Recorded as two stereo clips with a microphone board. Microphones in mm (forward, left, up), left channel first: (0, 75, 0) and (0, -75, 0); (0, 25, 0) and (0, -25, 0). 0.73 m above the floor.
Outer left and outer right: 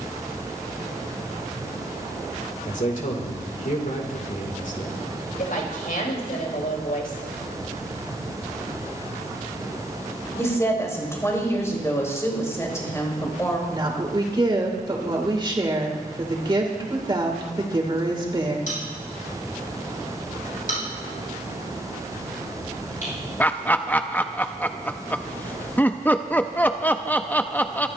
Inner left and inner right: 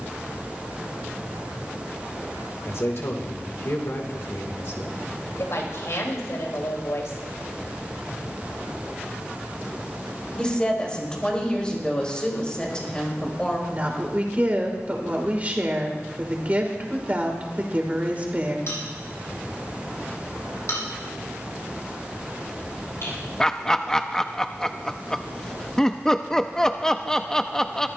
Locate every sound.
2.6 s a man speaking: 60° left (ahead or behind), 2.5 m
5.4 s a woman speaking: 70° left (ahead or behind), 4 m
10.4 s a woman speaking: 20° left (ahead or behind), 4 m
13.7 s a woman speaking: 30° right (ahead or behind), 2.5 m
18.7 s a bell: 60° left (ahead or behind), 8.5 m
23.4 s laughter: 10° left (ahead or behind), 0.5 m